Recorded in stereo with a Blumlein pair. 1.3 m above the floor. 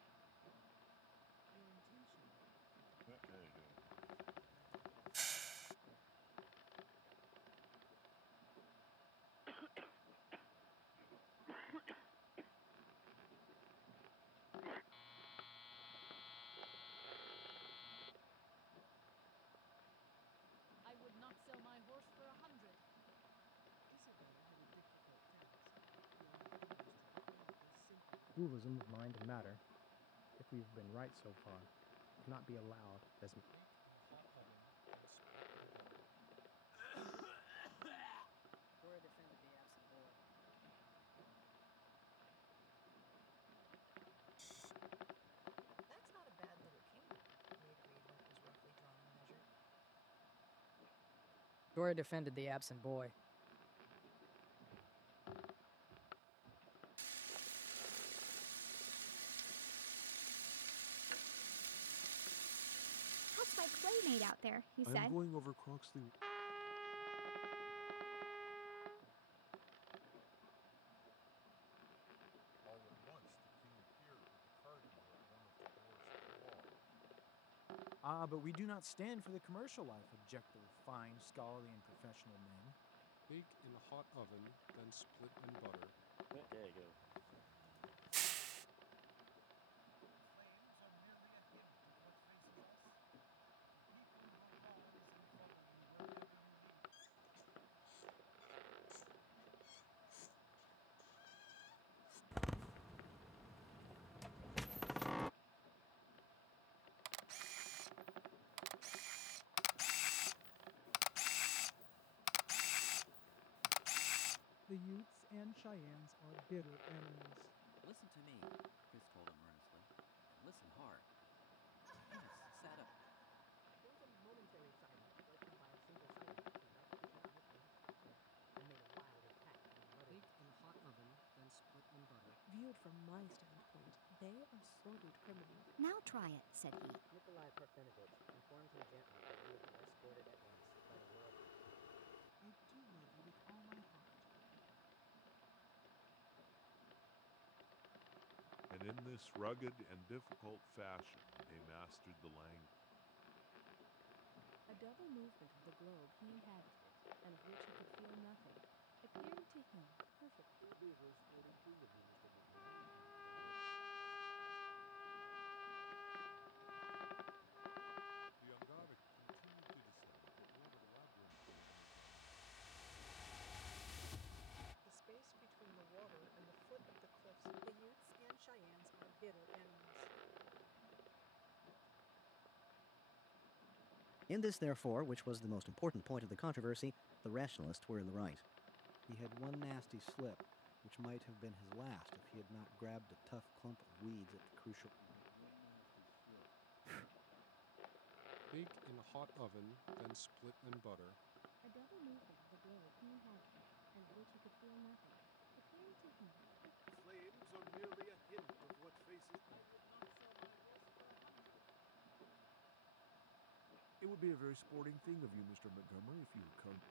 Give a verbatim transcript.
There you go. I would not sell my horse for a hundred. Dualism of mind and matter, if we've been right so far, cannot be allowed as or defended the absent board. That's not a bad little kingdom. We agreed when it was roughly drawn and measured. Dora defended the absent boy. How's my playmate out there? He said. I'm going over Croxley. All at once, the king appeared with the cardinal at one of the doors of the wall. Ah, but we do not stand for the commercial life, object the refined, scholarly, and professional men. Bake in a hot oven, then split in butter. There you go. The Utes and Cheyennes are bitter enemies. Listen to me, Chris told him earnestly. Listen hard. He just sat up. There was a momentary silence, broken by a single statement. And made a wild attack on the butter. Baked in a hot oven, then split in butter. Viewed from my standpoint, they are sordid criminals. Now try it, said he. Nikolai Parfenovich informed him gently that he would be escorted at once by the world. I do love you with all my heart. And in this rugged and difficult fashion, they mastered the language. A double movement of the globe he inhabited, and of which he could feel nothing, appeared to him perfect. The Angara continued to descend, but over the labyrinth. The space between the water and the foot of the cliffs, the Utes and Cheyennes are bitter enemies. In this, therefore, which was the most important point of the controversy, the rationalists were in the right. He had one nasty slip, which might have been his last if he had not grabbed a tough clump of weeds at the crucial... Bake in a hot oven, then split in butter. A double movement of the globe he inhabited, and of which he could feel nothing. Appearing to him. Flames are merely a hint of what faces... It would be a very sporting thing of you, Mister Montgomery, if you would come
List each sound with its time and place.
1.5 s a woman speaking: 40° right
3.1 s a rattle: 20° right
9.5 s a cough: 10° right
14.9 s a buzzer: 15° left
20.8 s a woman speaking: 35° right
23.9 s a woman speaking: 65° right
28.4 s a man speaking: 35° left
33.5 s a man speaking: 65° right
36.7 s a cough: 40° left
38.8 s a man speaking: 50° left
44.4 s snoring: straight ahead
45.9 s a woman speaking: 15° right
51.8 s a man speaking: 5° right
54.7 s footsteps: 50° right
57.0 s frying: 70° right
63.3 s a woman speaking: 65° right
64.8 s a man speaking: 35° left
66.2 s a trumpet: 10° right
72.7 s a man speaking: 20° left
78.0 s a man speaking: 35° left
83.3 s a man speaking: 60° left
86.3 s a rattle: 35° right
90.2 s a man speaking: 70° right
96.9 s a squeak: 55° left
102.3 s a door slam: straight ahead
107.0 s a camera shutter: 40° right
109.6 s a camera shutter: 40° left
114.7 s a woman speaking: 25° left
117.8 s a man speaking: 50° left
121.8 s laughter: 10° right
123.8 s a man speaking: 35° right
130.1 s a man speaking: 35° right
132.5 s a woman speaking: 40° left
135.8 s a woman speaking: 65° right
137.1 s a man speaking: 40° right
140.4 s breathing: 65° left
142.4 s a woman speaking: 5° right
148.7 s a man speaking: straight ahead
154.7 s a woman speaking: 50° right
160.6 s a man speaking: 65° right
162.5 s a trumpet: 15° left
168.4 s a man speaking: 65° left
171.3 s a whoosh: 15° left
174.8 s a woman speaking: 30° right
177.6 s a woman speaking: 45° right
184.3 s a man speaking: 10° left
189.1 s a man speaking: 10° left
195.0 s a man speaking: 70° left
196.8 s breathing: 40° right
198.5 s a man speaking: 50° right
201.6 s a woman speaking: 60° right
206.9 s a man speaking: 10° right
209.5 s a woman speaking: 70° left
214.0 s a man speaking: 65° right